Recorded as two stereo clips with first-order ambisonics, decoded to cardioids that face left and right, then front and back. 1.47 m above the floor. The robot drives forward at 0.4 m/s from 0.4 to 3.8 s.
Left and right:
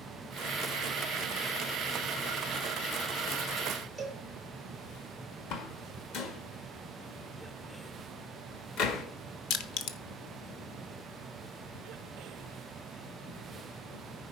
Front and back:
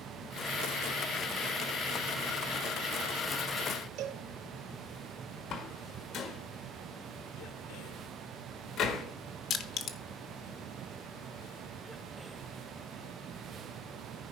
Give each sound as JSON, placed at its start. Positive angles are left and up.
{"t": 4.0, "sound": "a cowbell", "azimuth_deg": 180, "distance_m": 1.3}
{"t": 5.5, "sound": "a door slam", "azimuth_deg": 55, "distance_m": 1.3}
{"t": 9.5, "sound": "crushing", "azimuth_deg": 60, "distance_m": 1.0}